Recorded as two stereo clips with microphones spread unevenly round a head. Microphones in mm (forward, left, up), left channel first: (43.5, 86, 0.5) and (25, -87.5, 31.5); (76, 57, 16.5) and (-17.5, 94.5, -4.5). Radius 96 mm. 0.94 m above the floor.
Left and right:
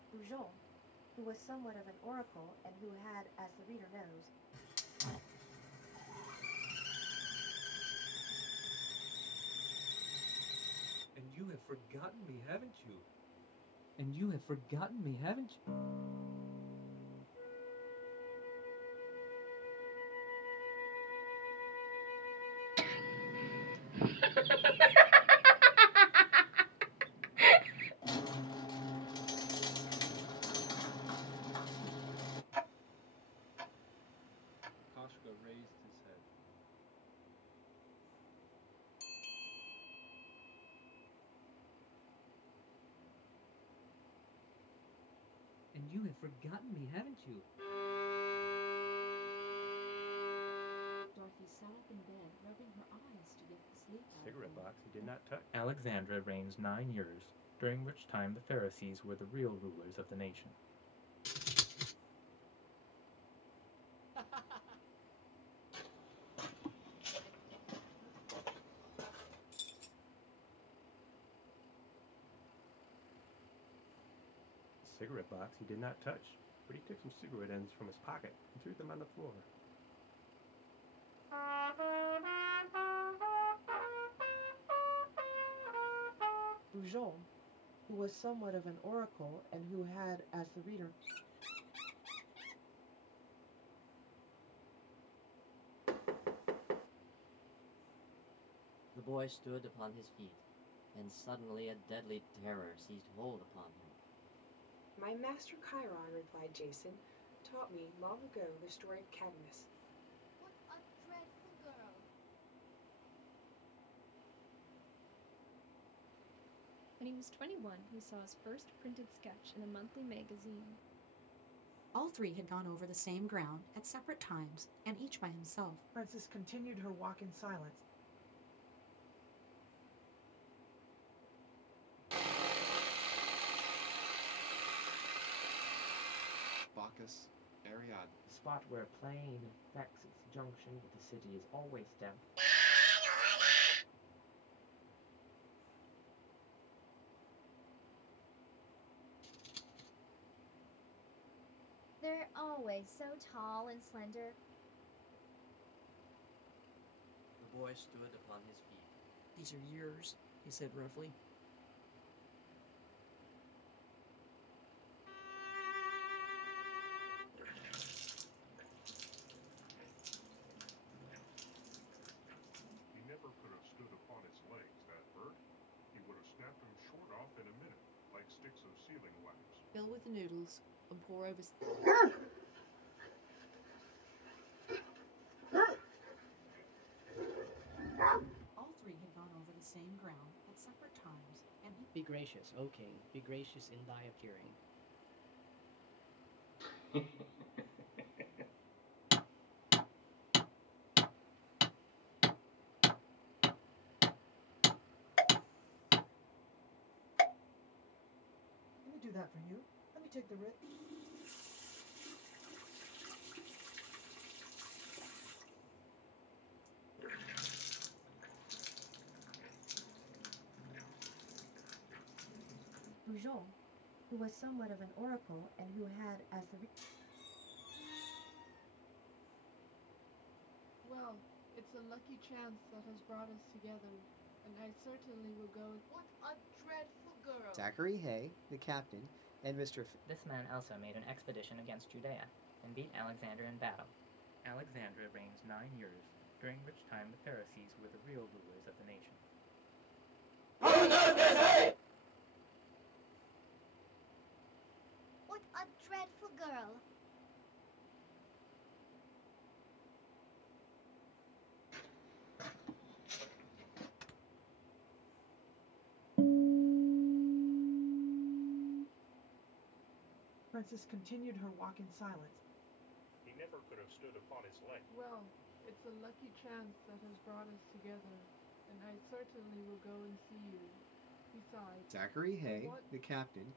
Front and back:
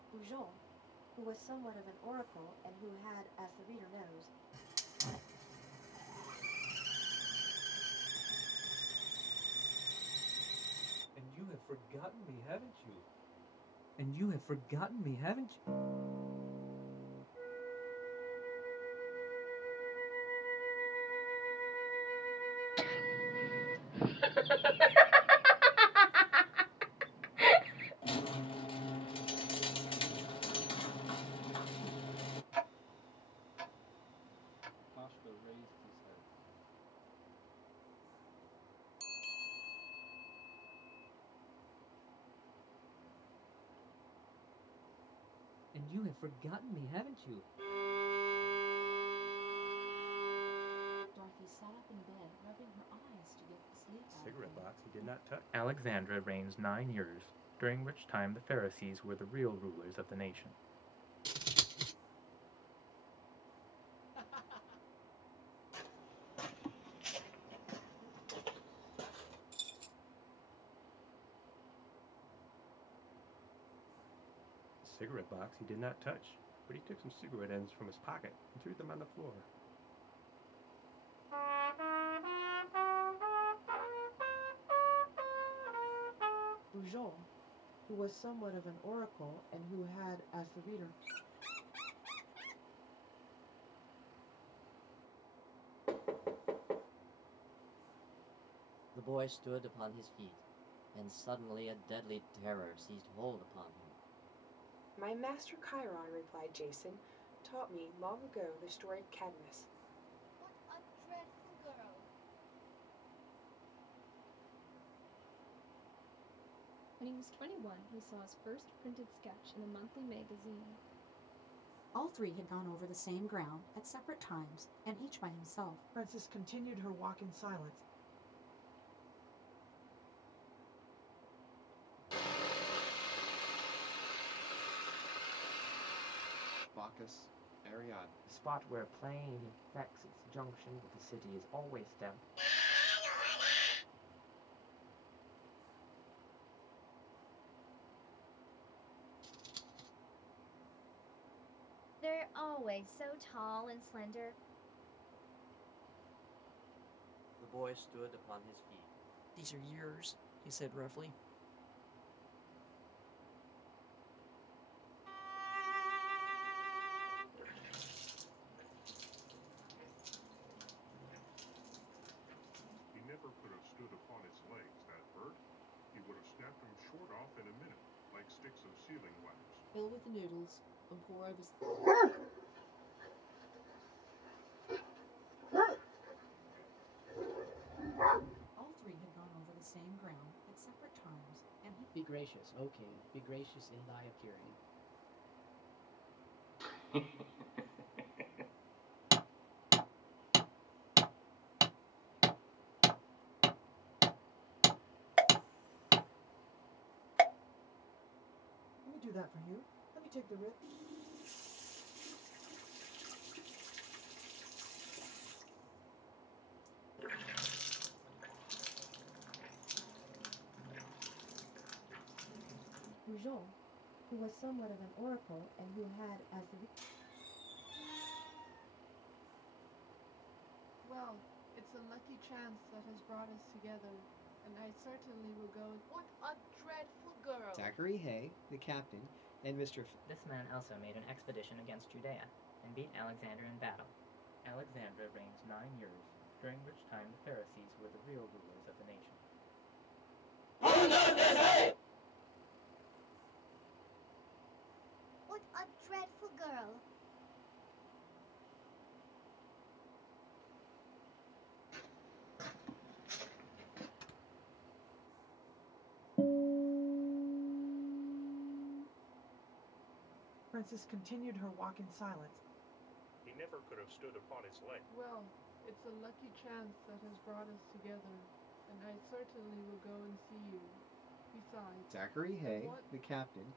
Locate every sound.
0.1 s a woman speaking: 155° left, 1.4 m
4.5 s a hiss: 95° left, 1.2 m
11.2 s a man speaking: 130° right, 1.1 m
14.0 s a man speaking: 45° left, 0.7 m
15.7 s a guitar: 90° left, 0.7 m
17.4 s a flute: 35° left, 0.7 m
22.8 s laughter: 130° right, 0.6 m
28.0 s a squeak: 15° left, 0.5 m
32.5 s ticking: straight behind, 0.8 m
34.8 s a man speaking: 85° right, 0.8 m
39.0 s a bell: 70° left, 1.3 m
45.7 s a man speaking: 115° left, 0.6 m
47.6 s a violin: 150° left, 1.5 m
51.1 s a woman speaking: 135° left, 1.0 m
54.1 s a man speaking: 145° left, 0.5 m
55.5 s a man speaking: 100° left, 0.6 m
61.2 s scissors: 115° left, 1.0 m
64.2 s laughter: 35° right, 0.6 m
65.7 s footsteps: 20° left, 1.3 m; by 69.4 s 175° left, 1.4 m
69.5 s keys jangling: 120° left, 1.2 m
74.8 s a man speaking: 125° left, 0.6 m
81.3 s a trumpet: 165° right, 0.8 m
86.7 s a woman speaking: 40° right, 1.0 m
91.0 s a squeak: 30° left, 1.2 m
95.9 s knocking: 105° right, 0.7 m
99.0 s a man speaking: 140° left, 0.6 m
105.0 s a woman speaking: 70° left, 1.5 m
110.4 s a woman speaking: 150° left, 1.6 m
117.0 s a woman speaking: 155° right, 0.5 m
121.9 s a woman speaking: 80° right, 0.7 m
126.0 s a woman speaking: straight behind, 1.1 m
132.1 s sawing: 55° right, 0.7 m
136.8 s a man speaking: 135° right, 0.7 m
138.3 s a woman speaking: 100° left, 0.7 m
142.4 s a shout: 45° right, 0.6 m
149.2 s scissors: 135° left, 1.0 m
152.0 s a woman speaking: 70° left, 0.5 m
157.4 s a man speaking: 90° left, 1.1 m
159.4 s a woman speaking: 70° left, 0.8 m
165.1 s a violin: 70° left, 1.7 m
167.3 s a running tap: 155° right, 0.5 m
172.9 s a man speaking: 30° left, 1.5 m
179.7 s a woman speaking: 55° right, 0.6 m
181.6 s a dog barking: 130° right, 0.8 m
188.6 s a woman speaking: 160° right, 1.1 m
191.9 s a man speaking: 60° right, 0.7 m
196.6 s laughter: 70° left, 1.8 m
199.1 s hammering: 100° left, 1.3 m
205.2 s a pop: 75° left, 1.0 m
208.8 s a man speaking: 175° right, 1.0 m
210.6 s a running tap: 175° right, 0.8 m
217.0 s a running tap: 60° left, 0.7 m
223.1 s a woman speaking: 70° right, 0.8 m
226.8 s a squeak: 50° left, 1.0 m
230.8 s a woman speaking: 125° left, 1.0 m
235.9 s a woman speaking: 85° left, 1.3 m
237.5 s a man speaking: 20° right, 0.5 m
240.1 s a man speaking: 35° right, 0.8 m
244.4 s a man speaking: 55° right, 0.8 m
250.6 s a shout: 15° right, 1.3 m
255.3 s a woman speaking: 160° left, 0.7 m
261.7 s footsteps: 135° right, 1.0 m; by 263.9 s 80° left, 1.2 m
264.0 s snoring: 5° right, 1.2 m
266.2 s a guitar: 75° right, 0.6 m
270.5 s a woman speaking: 80° left, 1.0 m
273.2 s a man speaking: 70° left, 1.5 m
274.9 s a woman speaking: 65° left, 0.6 m
281.9 s a man speaking: 130° right, 0.6 m